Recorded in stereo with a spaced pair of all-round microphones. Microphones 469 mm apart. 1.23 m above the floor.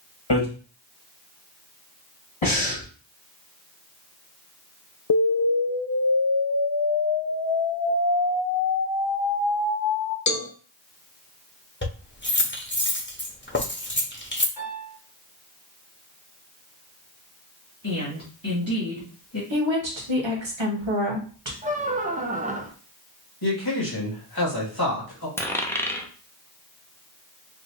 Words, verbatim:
And, indeed, it... He went to the ex-emperor. The occasion, as I thought... Oh.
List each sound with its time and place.
0.3 s hammering: 55° left (ahead or behind), 1.3 m
2.4 s breathing: 85° left, 2.5 m
5.1 s an explosion: 55° left (ahead or behind), 0.5 m
10.3 s a cowbell: 40° left (ahead or behind), 0.6 m
11.8 s keys jangling: 25° left (ahead or behind), 1.0 m
14.6 s a piano: 65° left (ahead or behind), 2.5 m
17.8 s a woman speaking: 45° left (ahead or behind), 2 m
19.5 s a woman speaking: 70° right (ahead or behind), 1.2 m
21.6 s a squeak: 15° right (ahead or behind), 0.5 m
23.4 s a man speaking: 50° left (ahead or behind), 2 m
25.4 s a dropped coin: 5° left (ahead or behind), 0.6 m